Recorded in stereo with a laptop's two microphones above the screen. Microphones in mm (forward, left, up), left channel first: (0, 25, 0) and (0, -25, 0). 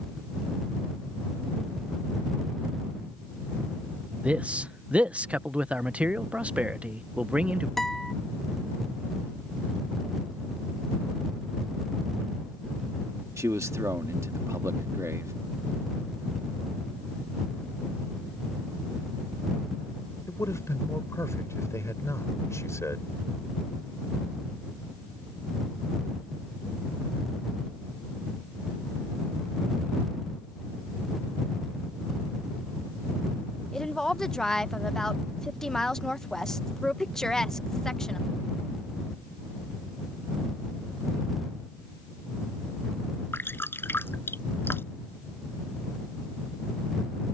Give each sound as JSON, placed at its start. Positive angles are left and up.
{"t": 4.2, "sound": "a man speaking", "side_deg": -25}
{"t": 7.8, "sound": "a guitar", "side_deg": 5}
{"t": 13.4, "sound": "a man speaking", "side_deg": -75}
{"t": 20.3, "sound": "a man speaking", "side_deg": 70}
{"t": 33.7, "sound": "a woman speaking", "side_deg": 10}
{"t": 43.3, "sound": "dripping", "side_deg": 45}